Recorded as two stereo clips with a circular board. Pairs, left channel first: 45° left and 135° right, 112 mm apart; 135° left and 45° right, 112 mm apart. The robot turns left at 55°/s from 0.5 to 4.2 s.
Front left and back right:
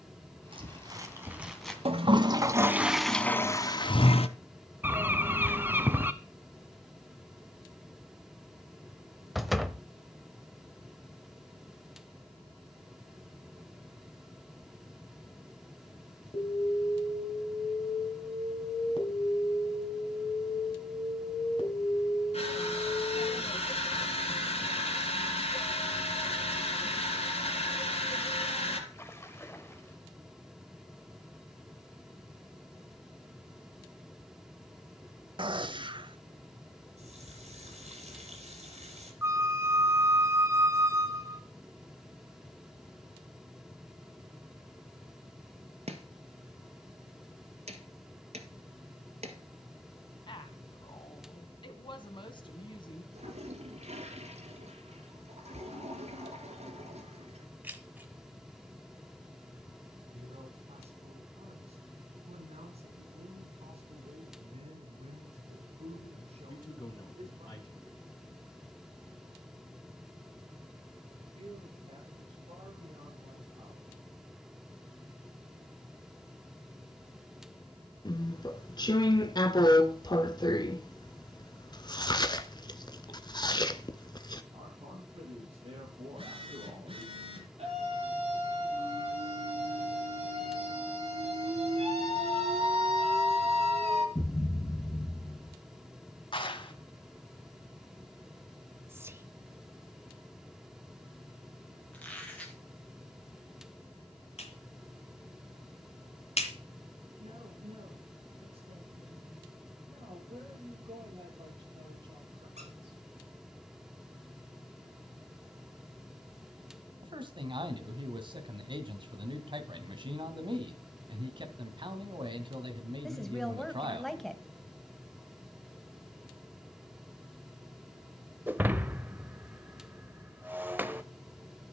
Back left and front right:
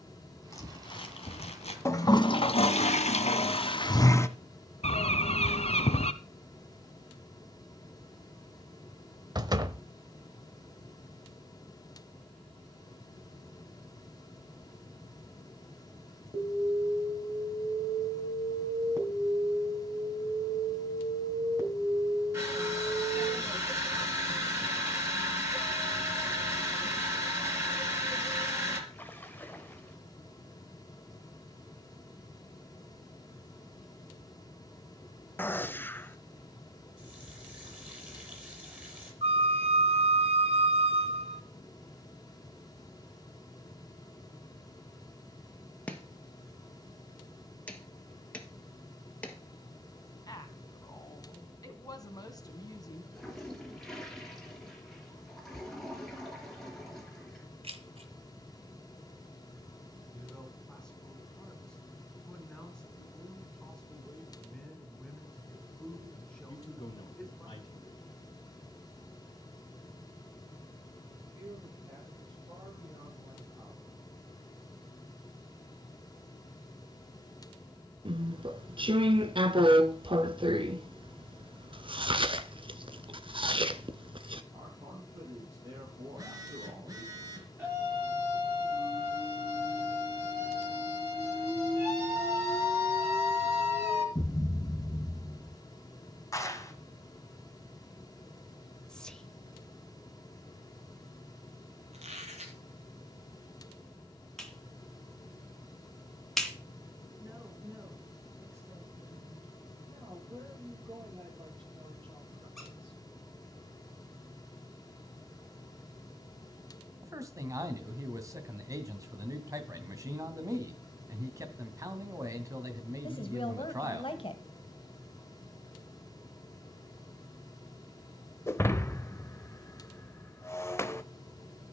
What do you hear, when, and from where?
0.5 s crumpling: 165° right, 2 m; by 1.8 s 130° left, 2 m
1.9 s a toilet flushing: 160° right, 0.9 m; by 4.3 s 70° left, 0.9 m
4.8 s a bird: 155° left, 0.8 m
9.3 s a door slam: 45° right, 0.9 m
16.3 s an alarm: 15° left, 3 m
22.3 s crushing: 20° left, 3.5 m
28.9 s a splash: 80° left, 1.3 m
35.4 s a gunshot: 160° right, 0.5 m
37.0 s a running tap: 125° right, 5 m
39.2 s a flute: 70° right, 1.0 m
45.9 s chopping: 150° right, 1.8 m
50.3 s a woman speaking: 85° left, 2 m
53.1 s a toilet flushing: 140° right, 2.5 m
57.6 s keys jangling: 65° right, 1.4 m
60.1 s a man speaking: 140° right, 3 m
66.5 s a man speaking: 85° left, 3 m
71.1 s a man speaking: 105° right, 8 m
78.0 s chewing: 5° right, 1.0 m
84.5 s a man speaking: 100° right, 8 m
86.0 s a phone buzzing: 100° right, 4 m
87.6 s a scream: 115° right, 6.5 m
94.2 s a thud: 90° left, 2.5 m
96.3 s a clap: 75° left, 1.5 m
98.9 s whispering: 150° right, 0.9 m
101.9 s a squeak: 35° right, 2.5 m
104.4 s a clap: 50° left, 2.5 m
107.2 s a woman speaking: 110° right, 4.5 m
109.9 s a woman speaking: 90° right, 10 m
112.6 s a squeak: 135° right, 3 m
117.0 s a man speaking: 100° right, 2.0 m
123.0 s a woman speaking: 130° left, 1.8 m
128.5 s breaking glass: 170° left, 0.7 m